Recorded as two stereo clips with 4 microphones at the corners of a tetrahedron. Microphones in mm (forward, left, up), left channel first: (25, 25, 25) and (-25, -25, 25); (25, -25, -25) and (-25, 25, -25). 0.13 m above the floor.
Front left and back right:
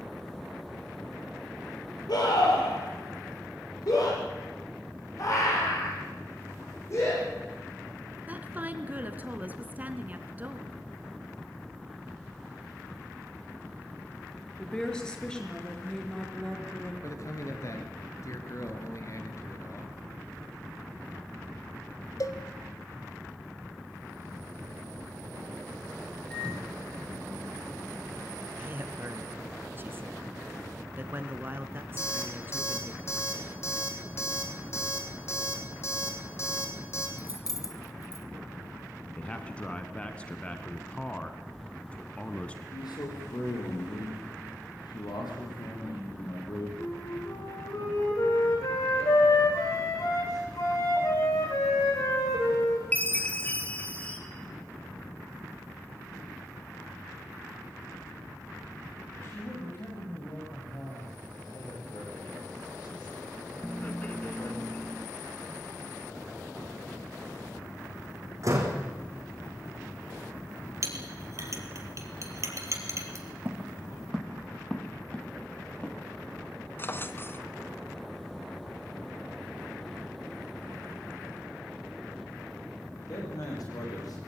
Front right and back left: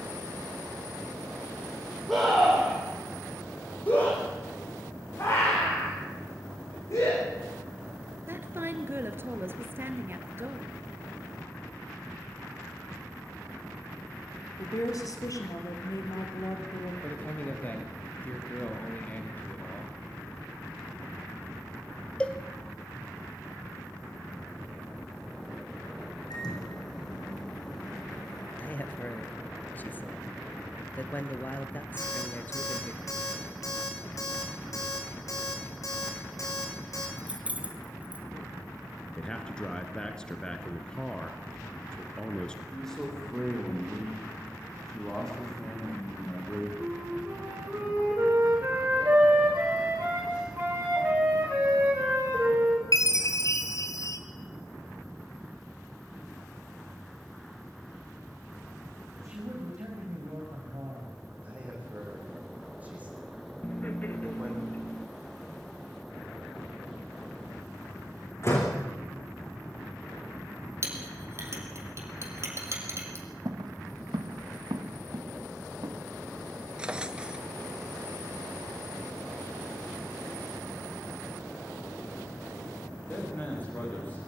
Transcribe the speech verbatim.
fine girl of Tola's was standing at the door. The bare suspicion of it made my blood boil. By the coming of that dear girl only added to it all. I have heard, she said, that when the wild ducks bring their children here, they have to drive Baxter back in the car to almost. He's so frail and weak. She lost her family in my grave. Brothers.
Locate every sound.
2.1 s a scream: 45° left, 4 m; by 7.2 s 5° right, 9 m
8.3 s a woman speaking: 170° left, 1.8 m
14.6 s a woman speaking: 30° right, 3 m
17.0 s a man speaking: 15° left, 2.5 m
22.2 s a cowbell: 25° left, 1.4 m
26.3 s a microwave: 30° right, 4 m
28.6 s a man speaking: 95° right, 1.3 m
32.0 s an alarm clock: 5° right, 3.5 m
37.2 s keys jangling: 70° left, 1.5 m
39.1 s a man speaking: 10° left, 1.1 m
42.7 s a man speaking: 40° left, 6.5 m
46.8 s a flute: 75° left, 7.5 m
52.9 s a chime: 20° right, 1.9 m
59.1 s a man speaking: 95° left, 6.5 m
61.4 s a man speaking: 65° left, 6.5 m
63.6 s laughter: straight ahead, 1.3 m
68.4 s a door slam: 95° right, 5 m
70.8 s a clink: 175° right, 3 m
73.5 s footsteps: 165° left, 0.7 m; by 76.0 s 115° left, 3 m
76.8 s a drawer: 70° left, 0.9 m
83.0 s a man speaking: 20° left, 8 m